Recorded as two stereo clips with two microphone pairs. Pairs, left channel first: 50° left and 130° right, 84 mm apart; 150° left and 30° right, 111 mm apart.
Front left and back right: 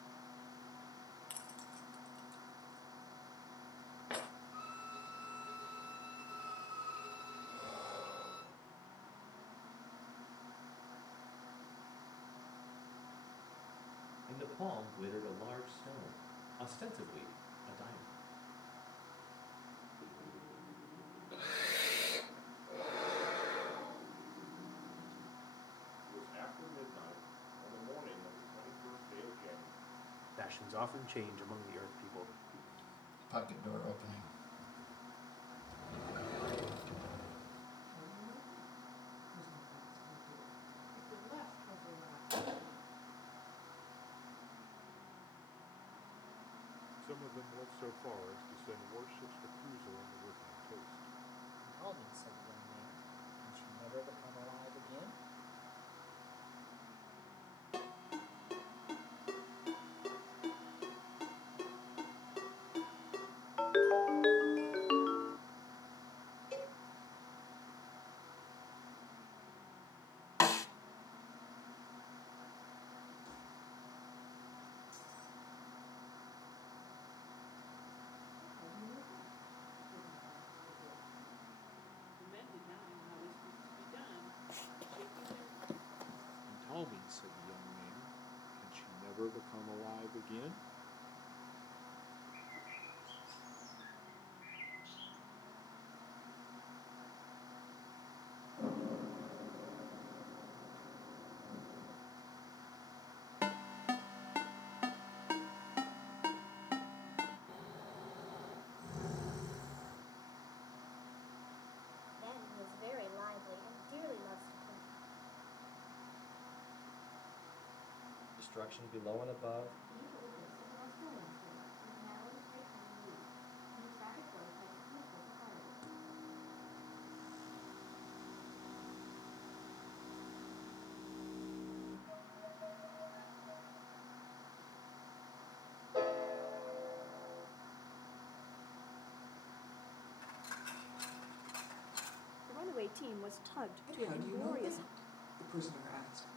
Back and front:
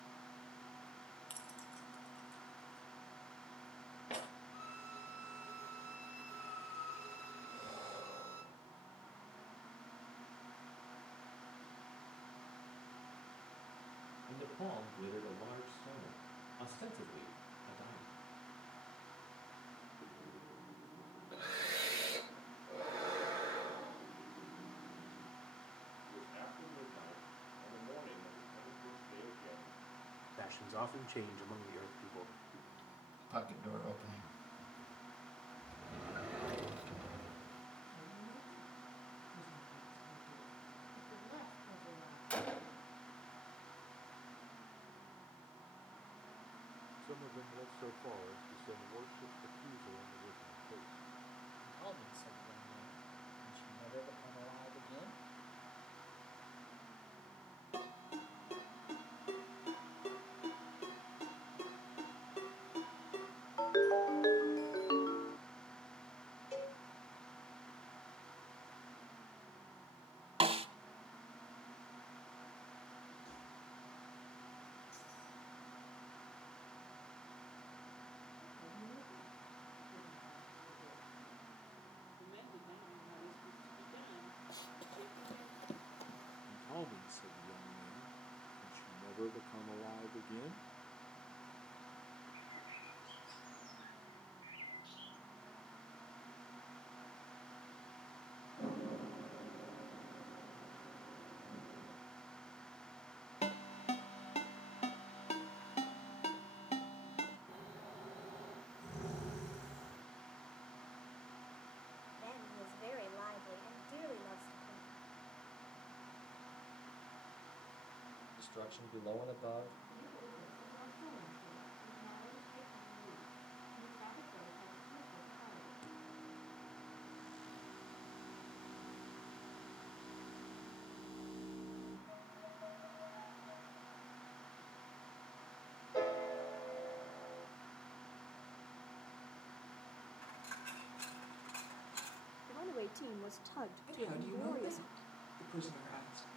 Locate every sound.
1.3 s keys jangling: 120° left, 2.5 m; by 4.3 s 155° left, 4.5 m
4.5 s a violin: 155° left, 4 m
7.4 s breathing: 165° right, 8 m
14.3 s a man speaking: 145° left, 3 m
20.0 s breathing: 90° left, 5.5 m
26.1 s a man speaking: 160° left, 9.5 m
30.4 s a man speaking: 175° right, 1.6 m
32.7 s a sliding door: 45° left, 1.5 m
37.8 s a woman speaking: 170° right, 4.5 m
40.9 s a woman speaking: 100° left, 4 m
42.3 s a gunshot: 130° right, 0.6 m
47.0 s a man speaking: 45° right, 0.9 m
51.6 s a man speaking: 175° left, 2 m
57.7 s a ringtone: 140° left, 6 m
63.6 s a ringtone: 115° left, 0.6 m
66.5 s a cowbell: 130° left, 7 m
70.4 s a snare drum: straight ahead, 1.1 m
73.2 s keys jangling: 170° left, 8 m
78.4 s a woman speaking: 160° right, 9 m
82.1 s a woman speaking: 125° left, 8 m
84.5 s running footsteps: 95° left, 0.8 m; by 86.4 s 170° left, 1.6 m
86.5 s a man speaking: 160° left, 0.7 m
92.3 s a bird: 105° left, 7.5 m
98.6 s a door slam: 170° left, 7 m
103.4 s a ringtone: 165° left, 1.1 m
107.5 s snoring: 135° left, 8.5 m
112.2 s a woman speaking: 150° right, 1.9 m
118.4 s a man speaking: 120° left, 1.7 m
119.9 s a woman speaking: 175° right, 3 m
125.8 s a microwave: 175° right, 3 m
132.1 s a violin: 90° left, 2.0 m
135.9 s a piano: 155° right, 1.7 m
140.2 s a dropped coin: 80° left, 6.5 m
142.5 s a woman speaking: 175° right, 0.8 m
143.9 s a woman speaking: straight behind, 5 m